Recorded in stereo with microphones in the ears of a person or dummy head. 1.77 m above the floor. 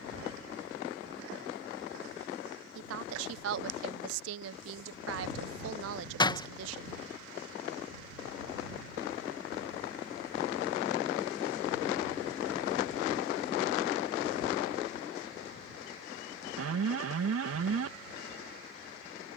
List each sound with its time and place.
2.8 s a woman speaking: 80° right
6.2 s a door slam: 30° left (ahead or behind)
16.6 s an alarm: 75° right (ahead or behind)